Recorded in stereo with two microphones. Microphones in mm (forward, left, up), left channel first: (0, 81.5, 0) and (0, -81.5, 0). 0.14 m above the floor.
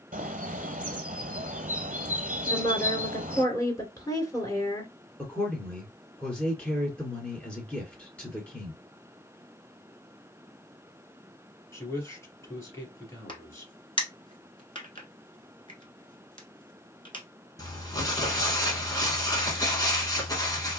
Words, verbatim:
The mother, with a courtly but playful air, Accordingly, Jose carried the money as a gift to the king. She wished to escape the gallows.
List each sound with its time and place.
0.1 s a bird: 55° right (ahead or behind), 0.6 m
2.5 s a woman speaking: 20° left (ahead or behind), 2.5 m
5.2 s a man speaking: 10° left (ahead or behind), 1.4 m
11.7 s a man speaking: 20° left (ahead or behind), 3 m
13.3 s a crack: 30° left (ahead or behind), 1.3 m
17.6 s crumpling: 25° left (ahead or behind), 1.3 m